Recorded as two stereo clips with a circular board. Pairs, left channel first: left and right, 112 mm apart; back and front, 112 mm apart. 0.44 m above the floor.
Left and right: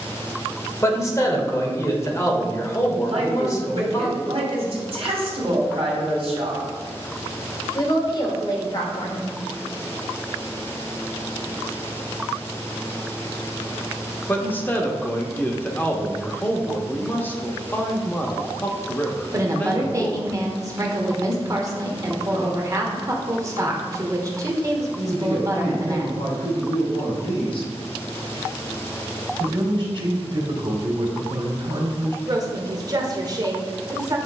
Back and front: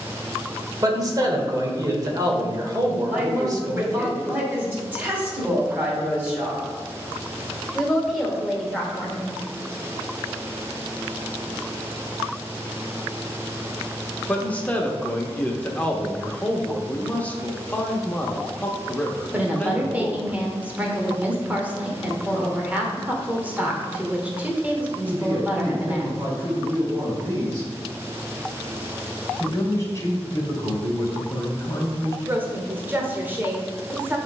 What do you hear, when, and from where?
0.8 s a man speaking: 40° left, 1.3 m
3.1 s a woman speaking: 70° right, 2.5 m
7.8 s a woman speaking: 90° left, 1.7 m
14.3 s a man speaking: 130° left, 0.9 m
19.3 s a woman speaking: 65° right, 1.3 m
25.1 s a man speaking: 55° left, 3 m
29.4 s a man speaking: 120° right, 1.9 m
32.3 s a woman speaking: 60° right, 1.0 m